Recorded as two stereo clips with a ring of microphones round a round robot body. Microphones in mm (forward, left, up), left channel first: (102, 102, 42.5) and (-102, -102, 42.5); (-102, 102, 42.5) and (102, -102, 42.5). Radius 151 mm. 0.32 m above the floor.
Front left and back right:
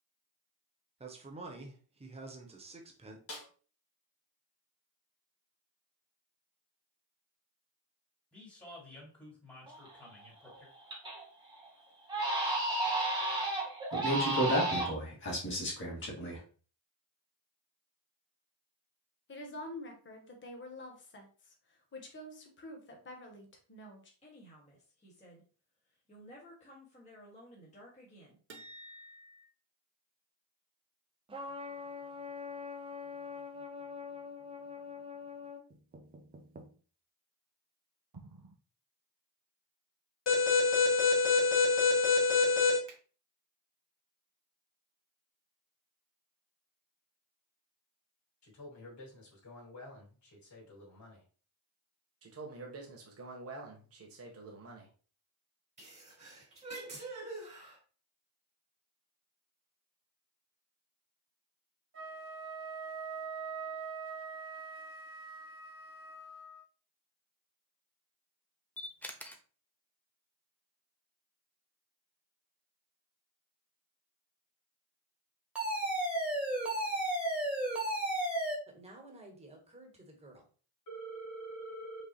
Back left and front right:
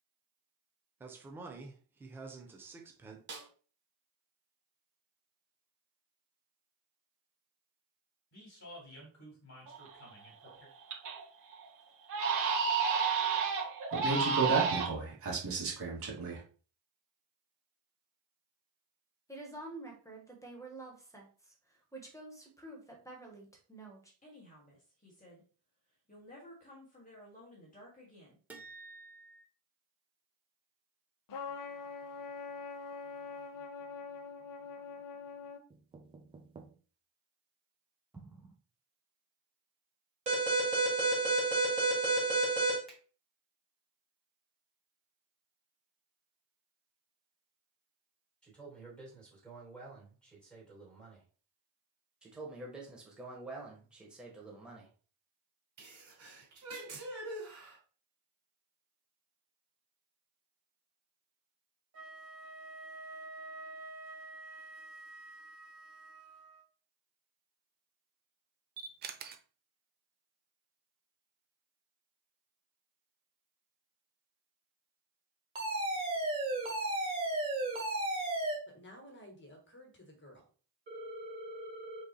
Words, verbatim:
As for money, he hasn't a sixpence. Thee saw the uncouth monster coming and prepared. What made you go that way, boy? Asked Missus Graham gently. It is on record that they were love sets, which goes to prove that Beverly took no. Anyhow, miss, he said, you'll never come from there alone in the dark again. She told me her business was going well and she had saved a little money. She told me her business was going well and she had saved a little money. But now an idea occurred to the girl.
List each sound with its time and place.
1.0 s a man speaking: 115° right, 0.8 m
3.3 s a snare drum: 5° left, 1.7 m
8.3 s a man speaking: 115° left, 2 m
9.7 s a baby crying: 60° right, 1.9 m
13.9 s a man speaking: 5° right, 2.5 m
19.3 s a woman speaking: 60° left, 1.2 m
24.2 s a woman speaking: 95° left, 1.6 m
28.5 s a guitar: 130° right, 0.9 m
31.3 s a trumpet: 150° left, 0.5 m
35.7 s knocking: 105° right, 0.6 m
38.1 s an explosion: 130° right, 1.0 m
40.3 s an alarm: 20° left, 2 m
42.9 s a finger snap: 135° right, 1.6 m
48.4 s a man speaking: 50° left, 3 m
52.2 s a man speaking: 130° right, 1.2 m
55.8 s a sneeze: 65° right, 3.5 m
61.9 s a flute: 85° right, 1.6 m
68.8 s a camera shutter: 35° right, 0.7 m
75.5 s a fire alarm: 60° right, 1.8 m
78.7 s a woman speaking: 165° left, 1.4 m
80.9 s a ringtone: 20° left, 2.5 m